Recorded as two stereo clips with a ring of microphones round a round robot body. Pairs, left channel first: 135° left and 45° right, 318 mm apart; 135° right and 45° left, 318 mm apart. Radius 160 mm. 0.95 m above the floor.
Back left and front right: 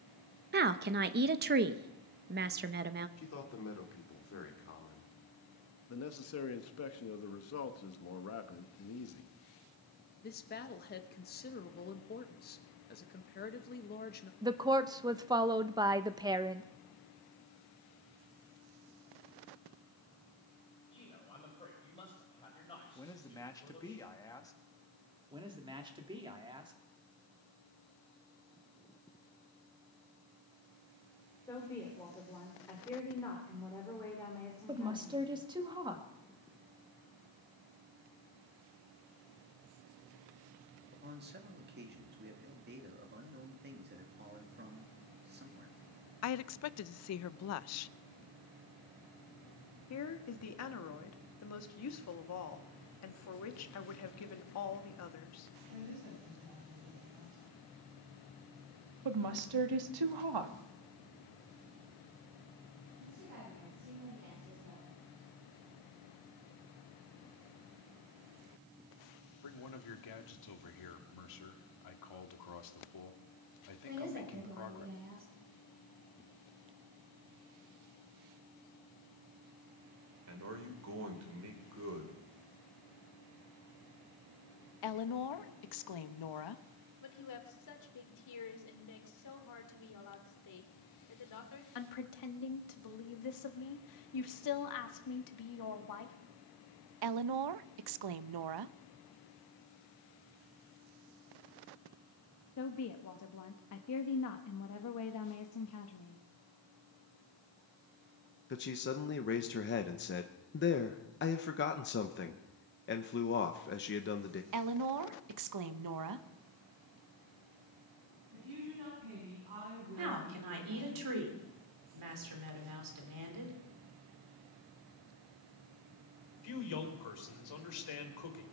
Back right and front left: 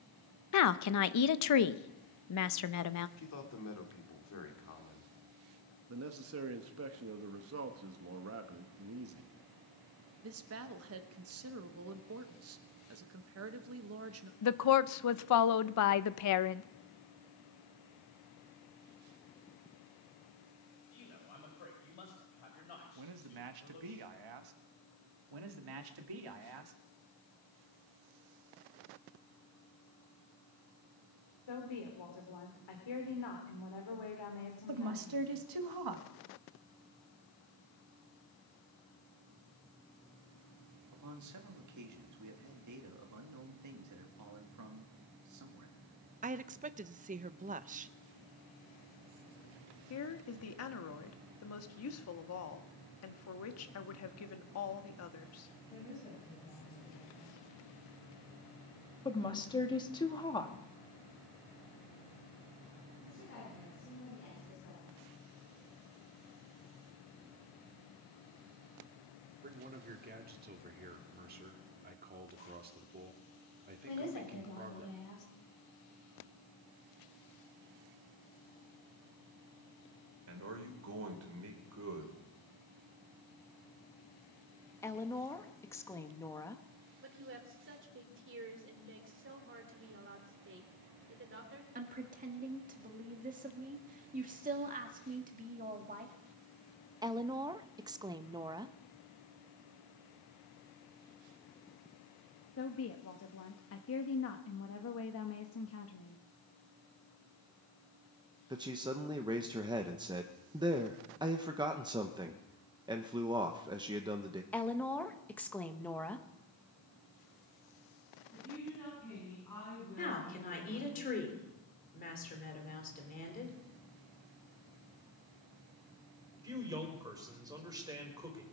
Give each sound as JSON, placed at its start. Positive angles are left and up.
{"t": 0.5, "sound": "a woman speaking", "azimuth_deg": -100, "distance_m": 0.7}
{"t": 3.2, "sound": "a man speaking", "azimuth_deg": -175, "distance_m": 2.5}
{"t": 5.9, "sound": "a man speaking", "azimuth_deg": 90, "distance_m": 1.1}
{"t": 10.2, "sound": "a woman speaking", "azimuth_deg": 80, "distance_m": 1.2}
{"t": 14.4, "sound": "a woman speaking", "azimuth_deg": -120, "distance_m": 0.7}
{"t": 20.9, "sound": "a man speaking", "azimuth_deg": -150, "distance_m": 5.0}
{"t": 22.9, "sound": "a man speaking", "azimuth_deg": 55, "distance_m": 1.5}
{"t": 25.3, "sound": "a man speaking", "azimuth_deg": 30, "distance_m": 1.9}
{"t": 31.5, "sound": "a woman speaking", "azimuth_deg": -145, "distance_m": 2.5}
{"t": 34.7, "sound": "a woman speaking", "azimuth_deg": 30, "distance_m": 1.7}
{"t": 40.9, "sound": "a man speaking", "azimuth_deg": 15, "distance_m": 2.0}
{"t": 46.2, "sound": "a woman speaking", "azimuth_deg": 105, "distance_m": 0.5}
{"t": 49.9, "sound": "a woman speaking", "azimuth_deg": 180, "distance_m": 1.4}
{"t": 55.7, "sound": "a woman speaking", "azimuth_deg": -70, "distance_m": 6.0}
{"t": 59.0, "sound": "a woman speaking", "azimuth_deg": -60, "distance_m": 1.5}
{"t": 63.0, "sound": "a woman speaking", "azimuth_deg": -80, "distance_m": 9.5}
{"t": 69.4, "sound": "a man speaking", "azimuth_deg": 105, "distance_m": 1.9}
{"t": 73.9, "sound": "a woman speaking", "azimuth_deg": -105, "distance_m": 5.5}
{"t": 80.3, "sound": "a man speaking", "azimuth_deg": 0, "distance_m": 3.0}
{"t": 84.8, "sound": "a woman speaking", "azimuth_deg": 145, "distance_m": 1.0}
{"t": 87.0, "sound": "a woman speaking", "azimuth_deg": 100, "distance_m": 2.5}
{"t": 91.8, "sound": "a woman speaking", "azimuth_deg": 110, "distance_m": 1.9}
{"t": 97.0, "sound": "a woman speaking", "azimuth_deg": -35, "distance_m": 0.6}
{"t": 102.6, "sound": "a woman speaking", "azimuth_deg": 175, "distance_m": 1.0}
{"t": 108.5, "sound": "a man speaking", "azimuth_deg": 110, "distance_m": 1.0}
{"t": 114.5, "sound": "a woman speaking", "azimuth_deg": -50, "distance_m": 1.0}
{"t": 118.3, "sound": "a woman speaking", "azimuth_deg": -55, "distance_m": 8.0}
{"t": 120.0, "sound": "a woman speaking", "azimuth_deg": -70, "distance_m": 3.5}
{"t": 126.4, "sound": "a man speaking", "azimuth_deg": 125, "distance_m": 3.5}